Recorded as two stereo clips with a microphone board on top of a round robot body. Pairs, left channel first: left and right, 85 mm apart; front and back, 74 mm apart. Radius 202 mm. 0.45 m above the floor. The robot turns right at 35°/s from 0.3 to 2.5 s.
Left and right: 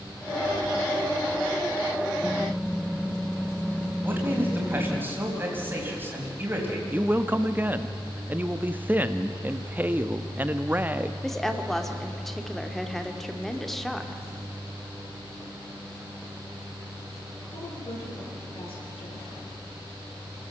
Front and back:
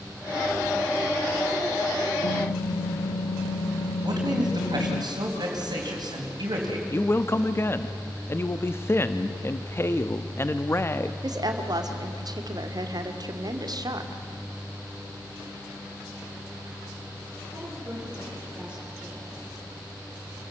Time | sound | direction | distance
2.2 | typing on a keyboard | 10° right | 0.5 m
4.0 | a man speaking | 160° right | 4 m
6.9 | a man speaking | 35° right | 1.1 m
11.2 | a woman speaking | 175° left | 2 m
17.5 | a woman speaking | 100° left | 9 m